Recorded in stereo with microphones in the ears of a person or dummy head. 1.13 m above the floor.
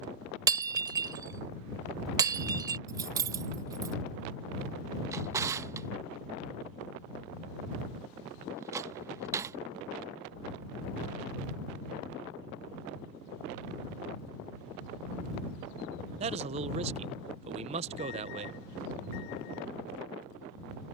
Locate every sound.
0.5 s breaking glass: 20° right (ahead or behind)
2.9 s keys jangling: 20° right (ahead or behind)
5.1 s a drawer: 15° right (ahead or behind)
16.2 s a man speaking: 30° right (ahead or behind)